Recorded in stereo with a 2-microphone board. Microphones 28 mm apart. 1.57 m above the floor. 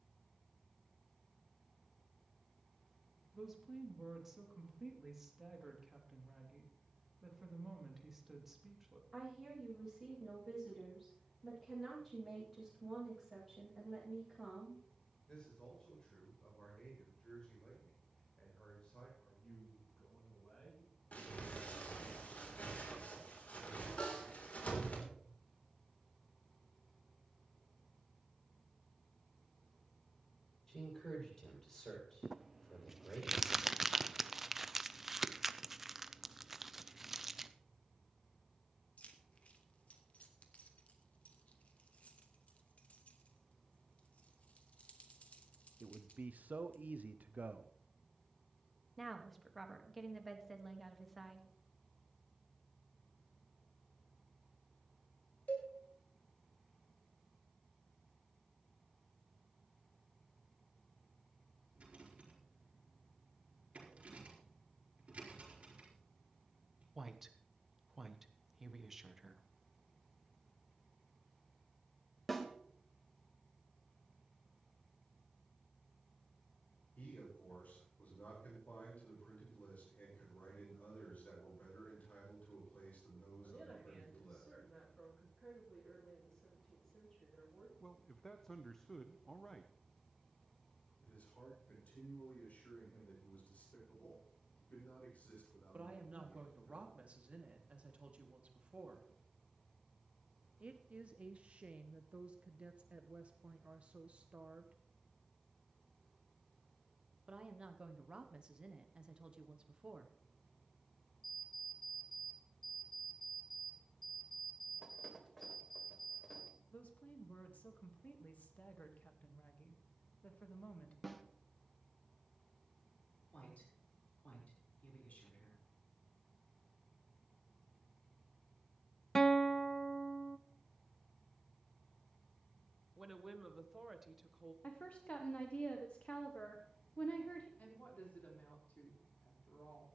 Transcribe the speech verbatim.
Those plain words so completely staggered Captain Wragge, that for the moment he stood speechless. I hear you receive no visitors, but cannot you make just one exception and let me come? This is also true of our native Jersey Lightning and her sidecar. You going away? She encouraged him to search for the great. It would be so easy to go. Now, whispered Robert, getting the bedstead leg out of his side. Quite, quite, he reassured her. He, of course, was not confined to the printed list and could write in others that were better entitled to a place than those on the, on the printed hand, list. Certain that from comparatively early in the seventeenth century, there were... Well, if that's understood, all right. His heart continually assuring him that he was despicable. He could not exist without... But I am not going to rot messes in it, as I told you once before. It is a shame that those cadets at West Point are so starved. But I am not going to rot messes in it, as I told you once before. Those plain words so completely staggered Captain Wragge, that for the moment... Quite, quite, he reassured her. When a whim of authority took hold... I first got an idea of its caliber when I heard... And what does it amount to, after all?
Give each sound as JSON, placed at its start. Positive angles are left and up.
{"t": 3.3, "sound": "a woman speaking", "side_deg": -10, "distance_m": 3.0}
{"t": 9.1, "sound": "a woman speaking", "side_deg": 0, "distance_m": 9.0}
{"t": 15.3, "sound": "a man speaking", "side_deg": 35, "distance_m": 7.5}
{"t": 19.2, "sound": "a man speaking", "side_deg": 20, "distance_m": 9.5}
{"t": 21.1, "sound": "crumpling", "side_deg": 70, "distance_m": 3.5}
{"t": 24.0, "sound": "a snare drum", "side_deg": 50, "distance_m": 5.5}
{"t": 30.7, "sound": "a man speaking", "side_deg": 20, "distance_m": 7.0}
{"t": 32.2, "sound": "crumpling", "side_deg": -10, "distance_m": 0.5}
{"t": 39.0, "sound": "keys jangling", "side_deg": 60, "distance_m": 1.6}
{"t": 45.8, "sound": "a man speaking", "side_deg": -85, "distance_m": 0.6}
{"t": 49.0, "sound": "a woman speaking", "side_deg": 5, "distance_m": 1.8}
{"t": 55.5, "sound": "a cowbell", "side_deg": 75, "distance_m": 3.5}
{"t": 61.8, "sound": "a rattle", "side_deg": -50, "distance_m": 4.5}
{"t": 67.0, "sound": "a woman speaking", "side_deg": -10, "distance_m": 1.2}
{"t": 72.3, "sound": "a snare drum", "side_deg": 5, "distance_m": 1.5}
{"t": 77.0, "sound": "a man speaking", "side_deg": 70, "distance_m": 5.5}
{"t": 83.4, "sound": "a woman speaking", "side_deg": 20, "distance_m": 9.5}
{"t": 87.8, "sound": "a man speaking", "side_deg": 15, "distance_m": 0.8}
{"t": 91.0, "sound": "a man speaking", "side_deg": 70, "distance_m": 6.5}
{"t": 95.7, "sound": "a woman speaking", "side_deg": -55, "distance_m": 2.5}
{"t": 100.6, "sound": "a woman speaking", "side_deg": -50, "distance_m": 0.8}
{"t": 107.3, "sound": "a woman speaking", "side_deg": -35, "distance_m": 0.9}
{"t": 111.2, "sound": "an alarm clock", "side_deg": 10, "distance_m": 2.5}
{"t": 116.7, "sound": "a woman speaking", "side_deg": 70, "distance_m": 1.8}
{"t": 121.0, "sound": "a snare drum", "side_deg": 5, "distance_m": 0.9}
{"t": 123.3, "sound": "a woman speaking", "side_deg": 65, "distance_m": 4.5}
{"t": 129.2, "sound": "a guitar", "side_deg": 20, "distance_m": 0.5}
{"t": 133.0, "sound": "a woman speaking", "side_deg": -10, "distance_m": 1.4}
{"t": 134.6, "sound": "a woman speaking", "side_deg": 55, "distance_m": 1.1}
{"t": 137.6, "sound": "a woman speaking", "side_deg": 85, "distance_m": 4.5}